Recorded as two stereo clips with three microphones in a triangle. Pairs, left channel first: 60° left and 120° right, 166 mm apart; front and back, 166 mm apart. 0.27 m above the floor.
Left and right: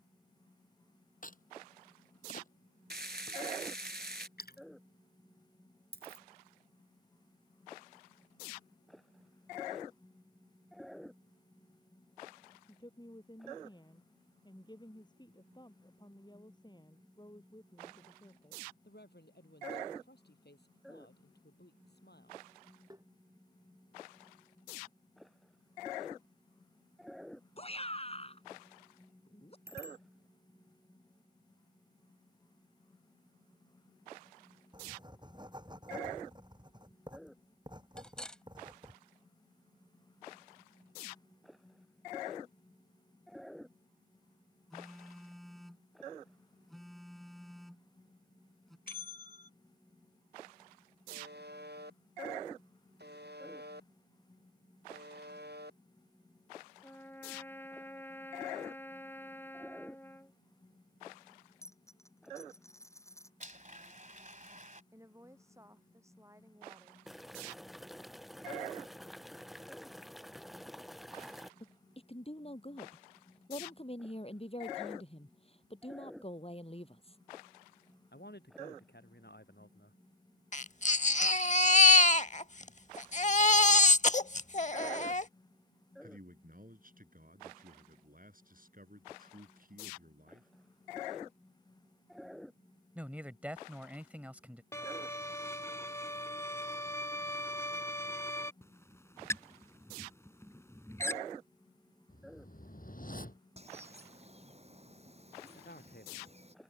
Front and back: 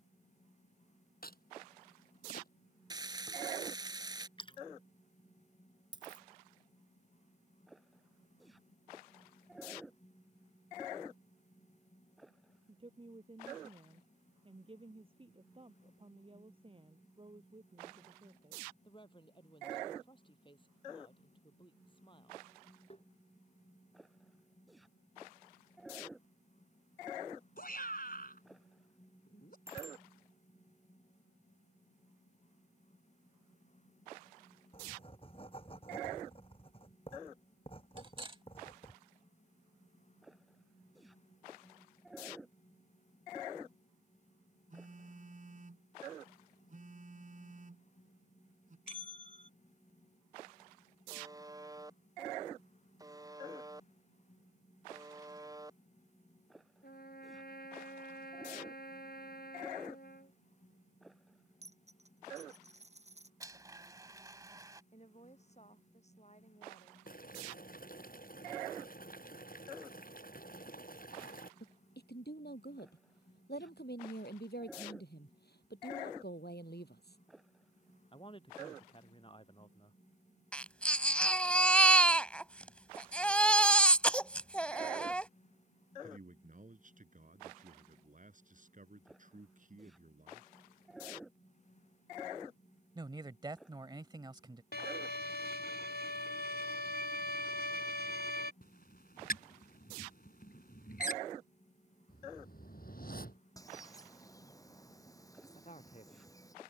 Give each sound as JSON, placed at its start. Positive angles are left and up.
{"t": 1.2, "sound": "a crack", "azimuth_deg": 25}
{"t": 2.9, "sound": "frying", "azimuth_deg": -115}
{"t": 4.4, "sound": "a splash", "azimuth_deg": 55}
{"t": 5.9, "sound": "a dropped coin", "azimuth_deg": -120}
{"t": 12.7, "sound": "a woman speaking", "azimuth_deg": 125}
{"t": 18.9, "sound": "a woman speaking", "azimuth_deg": 60}
{"t": 22.9, "sound": "tapping", "azimuth_deg": -50}
{"t": 27.6, "sound": "a shout", "azimuth_deg": 15}
{"t": 29.7, "sound": "a bicycle bell", "azimuth_deg": -105}
{"t": 34.7, "sound": "writing", "azimuth_deg": -55}
{"t": 38.0, "sound": "cutlery clinking", "azimuth_deg": 145}
{"t": 44.7, "sound": "a phone buzzing", "azimuth_deg": 150}
{"t": 48.9, "sound": "a bell", "azimuth_deg": 35}
{"t": 51.1, "sound": "a buzzer", "azimuth_deg": -110}
{"t": 56.8, "sound": "a trumpet", "azimuth_deg": -15}
{"t": 61.6, "sound": "a dropped coin", "azimuth_deg": 135}
{"t": 63.4, "sound": "a blender", "azimuth_deg": -120}
{"t": 64.9, "sound": "a woman speaking", "azimuth_deg": -45}
{"t": 67.1, "sound": "boiling", "azimuth_deg": -30}
{"t": 71.6, "sound": "a woman speaking", "azimuth_deg": 5}
{"t": 78.1, "sound": "a man speaking", "azimuth_deg": 60}
{"t": 80.5, "sound": "a baby crying", "azimuth_deg": 80}
{"t": 86.0, "sound": "a man speaking", "azimuth_deg": -145}
{"t": 93.0, "sound": "a man speaking", "azimuth_deg": 170}
{"t": 94.7, "sound": "a violin", "azimuth_deg": -10}
{"t": 98.6, "sound": "a squeak", "azimuth_deg": -10}
{"t": 102.1, "sound": "a whoosh", "azimuth_deg": 30}
{"t": 103.6, "sound": "a bird", "azimuth_deg": -70}
{"t": 105.5, "sound": "a man speaking", "azimuth_deg": 45}